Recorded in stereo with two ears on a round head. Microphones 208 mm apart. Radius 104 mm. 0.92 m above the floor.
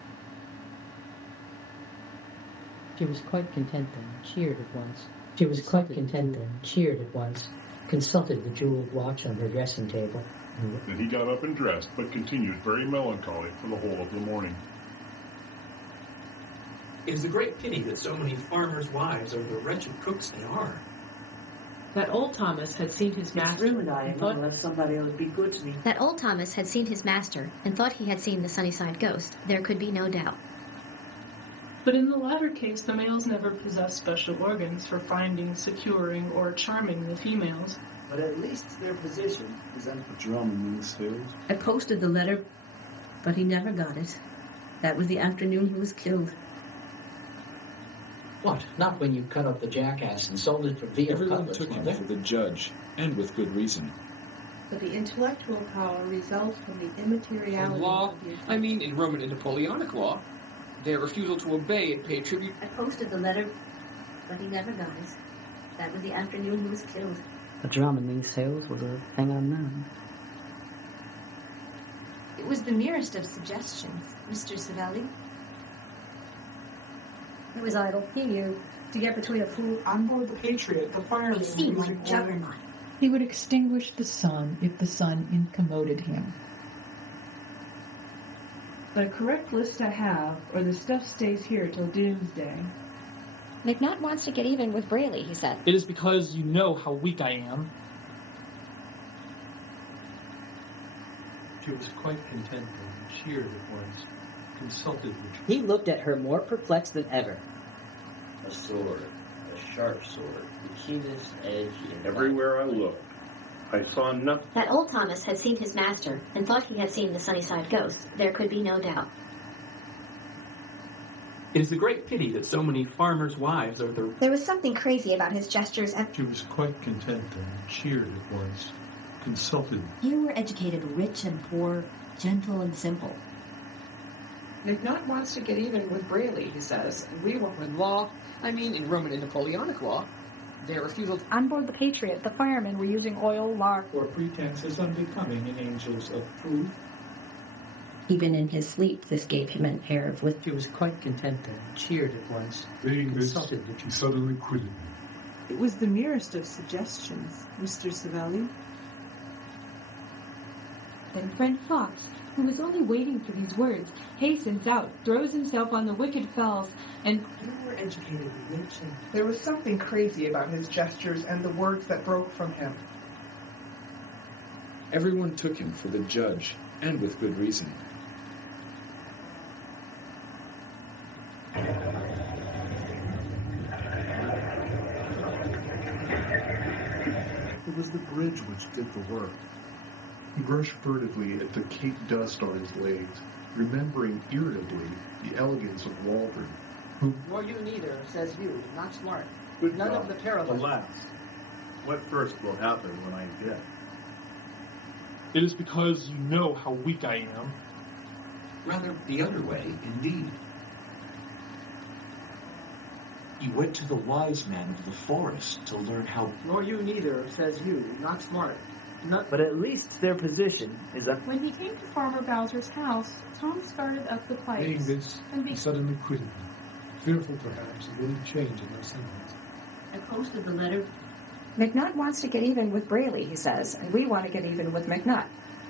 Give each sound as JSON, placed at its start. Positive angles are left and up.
{"t": 3.0, "sound": "a man speaking", "side_deg": 25, "distance_m": 0.5}
{"t": 5.4, "sound": "a man speaking", "side_deg": 25, "distance_m": 0.8}
{"t": 10.9, "sound": "a man speaking", "side_deg": 20, "distance_m": 0.9}
{"t": 17.1, "sound": "a man speaking", "side_deg": 40, "distance_m": 3.5}
{"t": 21.9, "sound": "a woman speaking", "side_deg": 25, "distance_m": 1.6}
{"t": 23.4, "sound": "a woman speaking", "side_deg": 10, "distance_m": 2.0}
{"t": 25.9, "sound": "a woman speaking", "side_deg": 40, "distance_m": 0.5}
{"t": 31.9, "sound": "a woman speaking", "side_deg": 70, "distance_m": 1.9}
{"t": 38.1, "sound": "a man speaking", "side_deg": 45, "distance_m": 3.0}
{"t": 40.1, "sound": "a man speaking", "side_deg": -15, "distance_m": 0.7}
{"t": 41.5, "sound": "a woman speaking", "side_deg": 40, "distance_m": 0.9}
{"t": 48.4, "sound": "a man speaking", "side_deg": 30, "distance_m": 3.0}
{"t": 51.1, "sound": "a man speaking", "side_deg": 30, "distance_m": 0.5}
{"t": 54.7, "sound": "a woman speaking", "side_deg": -45, "distance_m": 1.3}
{"t": 57.6, "sound": "a man speaking", "side_deg": -25, "distance_m": 0.9}
{"t": 62.6, "sound": "a woman speaking", "side_deg": 15, "distance_m": 2.0}
{"t": 67.6, "sound": "a man speaking", "side_deg": -5, "distance_m": 0.7}
{"t": 72.4, "sound": "a woman speaking", "side_deg": -5, "distance_m": 1.6}
{"t": 77.5, "sound": "a woman speaking", "side_deg": -10, "distance_m": 1.0}
{"t": 79.8, "sound": "a woman speaking", "side_deg": 70, "distance_m": 4.0}
{"t": 81.3, "sound": "a woman speaking", "side_deg": 50, "distance_m": 3.5}
{"t": 83.0, "sound": "a woman speaking", "side_deg": -25, "distance_m": 0.6}
{"t": 89.0, "sound": "a woman speaking", "side_deg": 35, "distance_m": 1.0}
{"t": 93.6, "sound": "a woman speaking", "side_deg": 25, "distance_m": 0.6}
{"t": 95.7, "sound": "a man speaking", "side_deg": 20, "distance_m": 0.5}
{"t": 101.6, "sound": "a man speaking", "side_deg": 80, "distance_m": 3.0}
{"t": 105.5, "sound": "a man speaking", "side_deg": 5, "distance_m": 0.5}
{"t": 108.4, "sound": "a man speaking", "side_deg": 30, "distance_m": 1.7}
{"t": 112.0, "sound": "a man speaking", "side_deg": 10, "distance_m": 1.6}
{"t": 114.5, "sound": "a woman speaking", "side_deg": 30, "distance_m": 2.0}
{"t": 121.5, "sound": "a man speaking", "side_deg": 60, "distance_m": 1.9}
{"t": 124.2, "sound": "a woman speaking", "side_deg": -15, "distance_m": 1.0}
{"t": 126.1, "sound": "a man speaking", "side_deg": 65, "distance_m": 0.9}
{"t": 130.0, "sound": "a woman speaking", "side_deg": 20, "distance_m": 1.2}
{"t": 134.6, "sound": "a woman speaking", "side_deg": 65, "distance_m": 2.5}
{"t": 137.6, "sound": "a man speaking", "side_deg": 15, "distance_m": 0.6}
{"t": 141.3, "sound": "a woman speaking", "side_deg": 10, "distance_m": 0.7}
{"t": 143.9, "sound": "a man speaking", "side_deg": 20, "distance_m": 2.5}
{"t": 148.1, "sound": "a woman speaking", "side_deg": -35, "distance_m": 0.8}
{"t": 150.4, "sound": "a man speaking", "side_deg": 45, "distance_m": 1.0}
{"t": 152.8, "sound": "a man speaking", "side_deg": 20, "distance_m": 3.0}
{"t": 155.5, "sound": "a woman speaking", "side_deg": 15, "distance_m": 1.3}
{"t": 161.1, "sound": "a woman speaking", "side_deg": 20, "distance_m": 1.1}
{"t": 167.4, "sound": "a woman speaking", "side_deg": 50, "distance_m": 3.5}
{"t": 169.1, "sound": "a woman speaking", "side_deg": 25, "distance_m": 1.2}
{"t": 174.9, "sound": "a man speaking", "side_deg": 40, "distance_m": 0.7}
{"t": 181.5, "sound": "breathing", "side_deg": 55, "distance_m": 1.5}
{"t": 187.7, "sound": "a man speaking", "side_deg": 10, "distance_m": 0.8}
{"t": 190.4, "sound": "a man speaking", "side_deg": -60, "distance_m": 0.9}
{"t": 197.2, "sound": "a man speaking", "side_deg": 45, "distance_m": 1.4}
{"t": 199.6, "sound": "a man speaking", "side_deg": 55, "distance_m": 1.3}
{"t": 205.3, "sound": "a man speaking", "side_deg": 20, "distance_m": 0.7}
{"t": 208.7, "sound": "a man speaking", "side_deg": 35, "distance_m": 2.5}
{"t": 213.4, "sound": "a man speaking", "side_deg": 55, "distance_m": 1.3}
{"t": 216.4, "sound": "a man speaking", "side_deg": 60, "distance_m": 1.4}
{"t": 219.3, "sound": "a man speaking", "side_deg": 10, "distance_m": 0.6}
{"t": 221.3, "sound": "a woman speaking", "side_deg": 10, "distance_m": 1.1}
{"t": 224.6, "sound": "a man speaking", "side_deg": 45, "distance_m": 0.9}
{"t": 229.9, "sound": "a woman speaking", "side_deg": 85, "distance_m": 3.0}
{"t": 231.6, "sound": "a woman speaking", "side_deg": 15, "distance_m": 1.0}